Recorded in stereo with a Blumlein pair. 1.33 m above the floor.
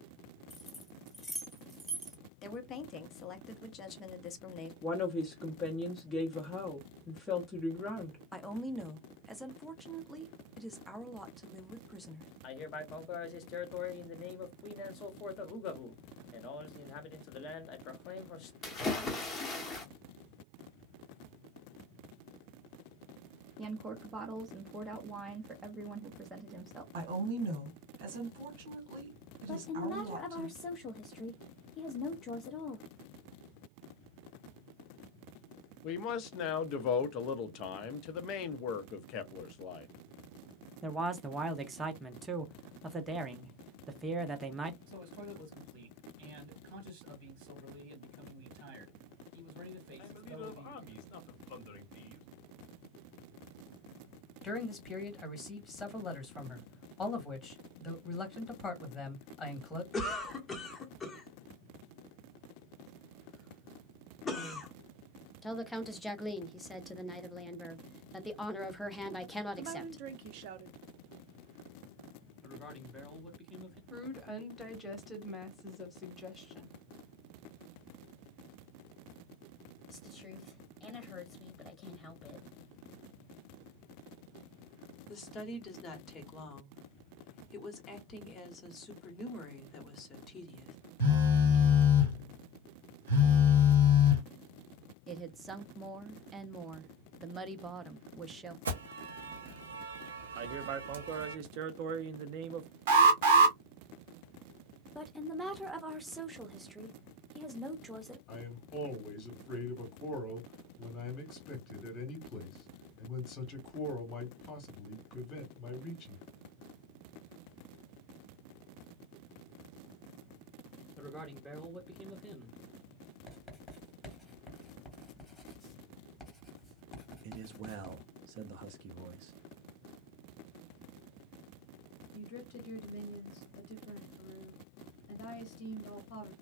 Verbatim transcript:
There were paintings selected with judgment and discrimination. One of his companions gave a howl and fell to the ground. I only know, as unfortunately, it is our lot to live with prisoners. I hereby conquer this territory in the name of Queen and so forth of Oogaboo, and all the inhabitants of the land I proclaim for... He uncorked bottles and poured out wine for everyone who presented himself. I only know, as unfortunately, it but is our lot. But in the matter of our social history, he has no choice at all. We must now devote a little time to the main work of Kepler's life. There was the wild excitement, too, of the daring, the fear that they might... So his toilet was complete, and conscious of being soberly and becomingly tired, he was ready to face... I'm a leader of armies, not of plundering thieves. During this period, I received several letters from her, all of which, though reluctant to part with them, I enclosed... Tell the Countess Jacqueline, he said to the Knight of Leonberg, that the honor of her hand I cannot accept. Drink, he shouted. But regarding Beryl, what became of him? Rude, undigested masses of suggestion. It's the truth, and it hurts me, but I can't help it. The study does not take long. It was acting as a supernumerary that was so tedious. It had sunk more and more. The muddy bottom was sheltered. I hereby conquer this territory in the name of... But in the matter of our social history, he has no choice at... I am always afraid of a quarrel when I am expected at any place, and when such a quarrel might possibly prevent my reaching. But regarding Beryl, what became of him? It is well, said the husky voice. You drifted your dominions, a different Peru, and I esteemed all poverty.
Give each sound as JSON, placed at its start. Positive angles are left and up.
{"t": 0.5, "sound": "keys jangling", "azimuth_deg": 25, "distance_m": 1.2}
{"t": 2.4, "sound": "a woman speaking", "azimuth_deg": 25, "distance_m": 0.6}
{"t": 4.8, "sound": "a woman speaking", "azimuth_deg": 20, "distance_m": 0.7}
{"t": 8.3, "sound": "a woman speaking", "azimuth_deg": 5, "distance_m": 0.6}
{"t": 12.4, "sound": "a man speaking", "azimuth_deg": 35, "distance_m": 0.9}
{"t": 18.6, "sound": "a splash", "azimuth_deg": 20, "distance_m": 0.9}
{"t": 23.6, "sound": "a woman speaking", "azimuth_deg": -10, "distance_m": 0.6}
{"t": 26.9, "sound": "a woman speaking", "azimuth_deg": -55, "distance_m": 1.2}
{"t": 29.5, "sound": "a woman speaking", "azimuth_deg": 30, "distance_m": 0.5}
{"t": 35.8, "sound": "a man speaking", "azimuth_deg": 40, "distance_m": 0.6}
{"t": 40.8, "sound": "a man speaking", "azimuth_deg": -15, "distance_m": 0.6}
{"t": 44.9, "sound": "a man speaking", "azimuth_deg": -50, "distance_m": 1.1}
{"t": 50.0, "sound": "a man speaking", "azimuth_deg": 45, "distance_m": 0.9}
{"t": 54.4, "sound": "a man speaking", "azimuth_deg": 20, "distance_m": 1.2}
{"t": 59.9, "sound": "a cough", "azimuth_deg": 15, "distance_m": 0.9}
{"t": 65.4, "sound": "a woman speaking", "azimuth_deg": 5, "distance_m": 0.6}
{"t": 69.6, "sound": "a woman speaking", "azimuth_deg": -45, "distance_m": 0.6}
{"t": 72.4, "sound": "a man speaking", "azimuth_deg": 5, "distance_m": 1.1}
{"t": 73.9, "sound": "a woman speaking", "azimuth_deg": 10, "distance_m": 1.1}
{"t": 79.9, "sound": "a woman speaking", "azimuth_deg": 20, "distance_m": 1.2}
{"t": 85.1, "sound": "a woman speaking", "azimuth_deg": 25, "distance_m": 1.0}
{"t": 91.0, "sound": "a phone buzzing", "azimuth_deg": -60, "distance_m": 1.2}
{"t": 95.1, "sound": "a woman speaking", "azimuth_deg": -15, "distance_m": 0.5}
{"t": 98.7, "sound": "an alarm", "azimuth_deg": -70, "distance_m": 0.7}
{"t": 100.4, "sound": "a man speaking", "azimuth_deg": -45, "distance_m": 0.6}
{"t": 102.9, "sound": "an alarm", "azimuth_deg": -55, "distance_m": 0.9}
{"t": 105.0, "sound": "a woman speaking", "azimuth_deg": -5, "distance_m": 0.8}
{"t": 108.3, "sound": "a man speaking", "azimuth_deg": 30, "distance_m": 1.1}
{"t": 121.0, "sound": "a man speaking", "azimuth_deg": -5, "distance_m": 0.8}
{"t": 123.3, "sound": "writing", "azimuth_deg": 5, "distance_m": 1.1}
{"t": 127.2, "sound": "a man speaking", "azimuth_deg": -45, "distance_m": 0.5}
{"t": 132.1, "sound": "a woman speaking", "azimuth_deg": 55, "distance_m": 0.9}